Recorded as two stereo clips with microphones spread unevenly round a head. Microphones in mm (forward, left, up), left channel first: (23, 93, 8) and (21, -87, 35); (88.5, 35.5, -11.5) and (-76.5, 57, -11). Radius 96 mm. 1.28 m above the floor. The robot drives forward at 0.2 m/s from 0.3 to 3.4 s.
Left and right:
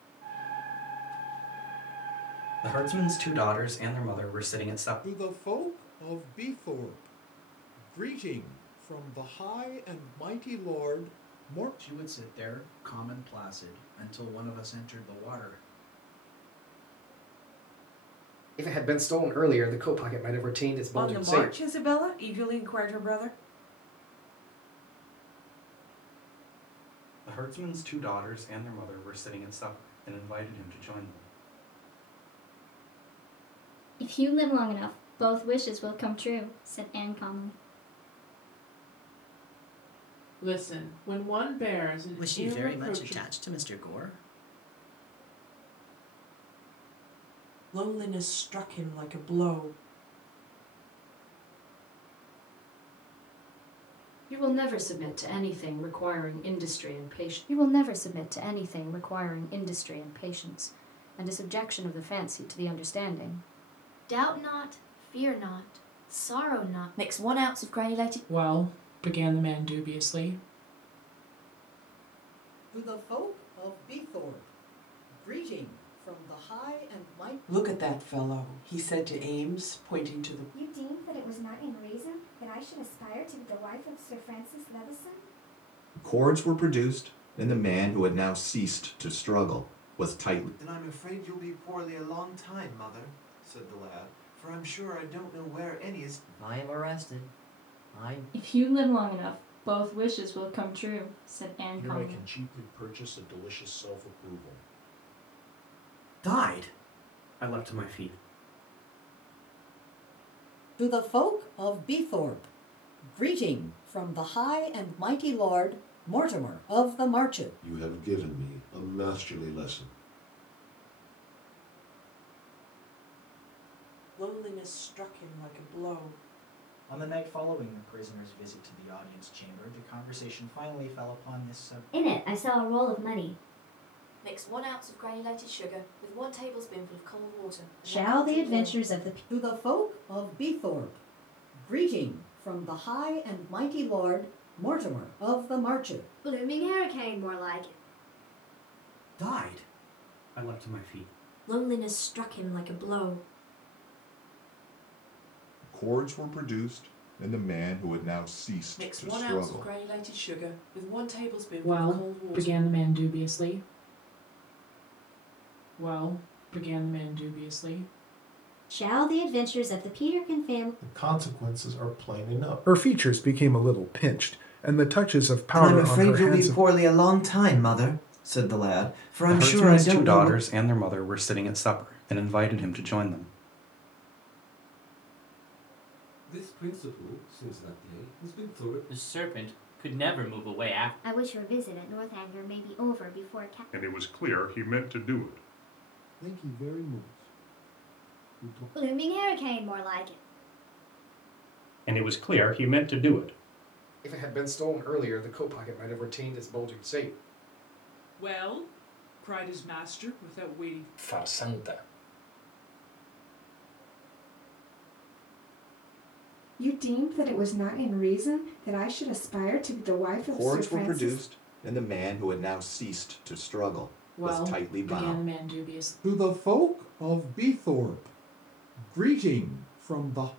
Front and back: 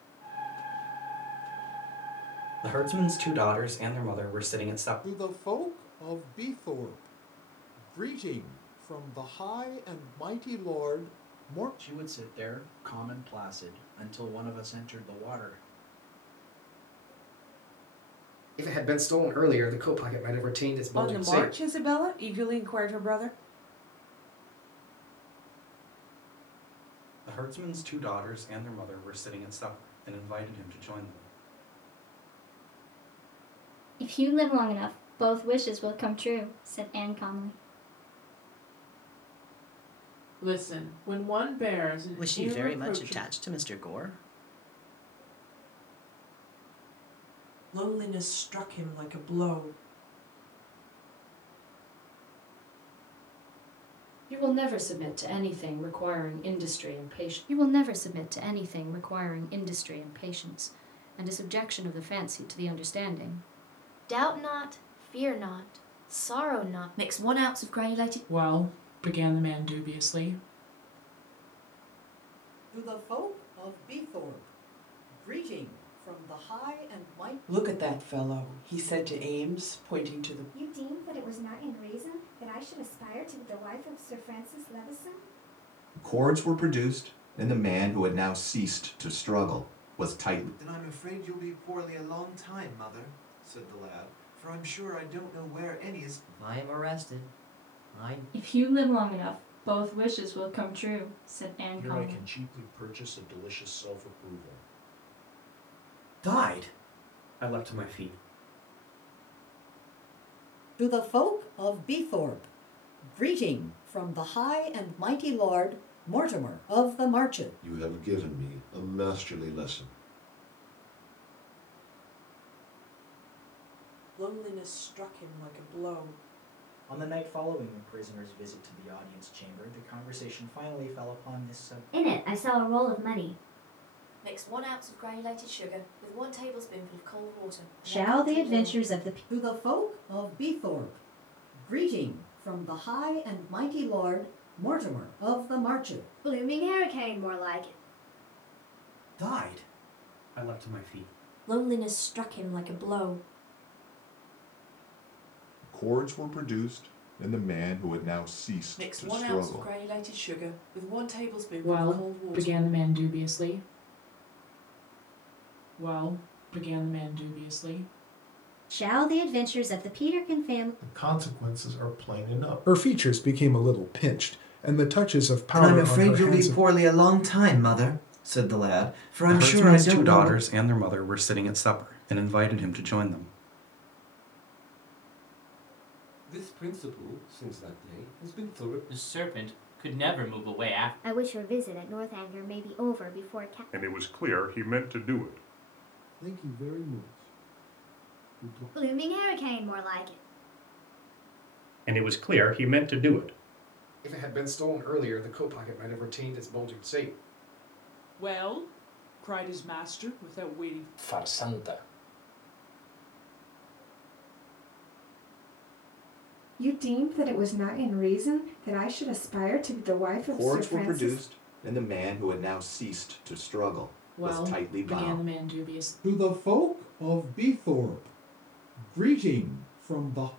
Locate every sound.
2.6 s a man speaking: 115° left, 1.8 m; by 4.9 s 120° left, 1.9 m
5.0 s a woman speaking: 55° left, 0.7 m
11.8 s a man speaking: 125° left, 2 m
18.6 s a man speaking: 175° right, 1.3 m
21.0 s a woman speaking: 105° left, 1.3 m
27.3 s a man speaking: 175° left, 1.8 m
34.0 s a woman speaking: 135° left, 1.7 m
40.4 s a woman speaking: 135° left, 1.9 m
42.2 s a man speaking: 75° left, 0.7 m
47.7 s a woman speaking: 155° right, 1.4 m
54.3 s a woman speaking: 130° left, 3.5 m
57.5 s a woman speaking: 160° left, 0.7 m
64.1 s a woman speaking: 80° left, 1.2 m
67.0 s a woman speaking: 165° right, 1.0 m
68.3 s a woman speaking: 155° right, 1.3 m
72.7 s a woman speaking: 125° left, 2 m
77.5 s a woman speaking: 125° left, 2 m
80.5 s a woman speaking: 135° left, 2 m
86.0 s a man speaking: 145° left, 2.5 m
90.6 s a man speaking: 165° left, 3 m
96.3 s a man speaking: 165° left, 0.9 m
98.3 s a woman speaking: 160° right, 0.9 m
101.8 s a man speaking: 140° left, 4 m
106.2 s a man speaking: 170° left, 2.5 m
110.8 s a woman speaking: 35° left, 0.9 m
117.6 s a man speaking: 165° left, 1.8 m
124.2 s a woman speaking: 135° left, 3 m
126.9 s a man speaking: 120° left, 2.0 m
131.9 s a woman speaking: 145° left, 1.1 m
134.2 s a woman speaking: 140° left, 3.5 m
137.8 s a woman speaking: 155° left, 2.0 m
139.3 s a woman speaking: 175° left, 1.2 m
146.2 s a woman speaking: 130° left, 3.5 m
149.2 s a man speaking: 150° left, 3 m
151.5 s a woman speaking: 110° left, 1.9 m
155.6 s a man speaking: 35° left, 0.7 m
158.8 s a woman speaking: 130° left, 2.5 m
161.6 s a woman speaking: 150° left, 3 m
165.8 s a woman speaking: 175° left, 2.5 m
168.7 s a woman speaking: 145° left, 2.5 m
170.8 s a man speaking: 160° right, 1.5 m
172.7 s a man speaking: 25° left, 0.6 m
175.6 s a man speaking: 160° left, 1.4 m
179.3 s a man speaking: straight behind, 0.6 m
186.3 s a man speaking: 85° left, 1.3 m
188.9 s a man speaking: 165° left, 1.7 m
191.0 s a woman speaking: 95° left, 0.8 m
193.7 s a man speaking: 95° left, 0.9 m
196.2 s a man speaking: 150° left, 2 m
198.8 s a woman speaking: 155° right, 0.8 m
201.9 s a man speaking: 145° left, 0.7 m
204.0 s a man speaking: 175° left, 1.7 m
208.2 s a woman speaking: 60° left, 0.9 m
211.0 s a man speaking: 55° left, 1.0 m
216.6 s a woman speaking: 165° left, 3 m
220.2 s a man speaking: 150° left, 3 m
224.2 s a woman speaking: 175° left, 2.5 m
226.0 s a woman speaking: 160° right, 0.6 m